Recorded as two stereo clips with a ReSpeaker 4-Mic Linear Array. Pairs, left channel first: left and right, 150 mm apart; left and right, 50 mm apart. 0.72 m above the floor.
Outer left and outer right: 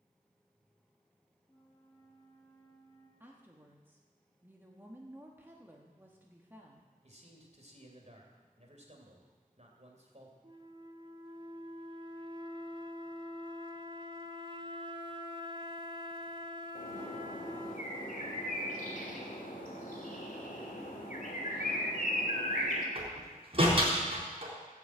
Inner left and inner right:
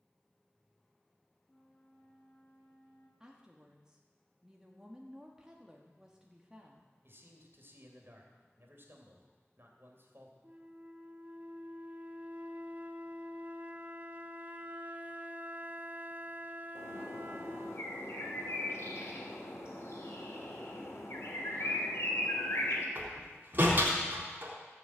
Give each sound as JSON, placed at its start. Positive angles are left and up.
{"t": 1.5, "sound": "a flute", "side_deg": 40, "distance_m": 5.0}
{"t": 3.2, "sound": "a woman speaking", "side_deg": -15, "distance_m": 1.3}
{"t": 7.0, "sound": "a man speaking", "side_deg": -50, "distance_m": 2.5}
{"t": 10.4, "sound": "a flute", "side_deg": -35, "distance_m": 0.7}
{"t": 16.8, "sound": "a bird", "side_deg": 65, "distance_m": 3.0}
{"t": 22.9, "sound": "a door slam", "side_deg": -40, "distance_m": 3.5}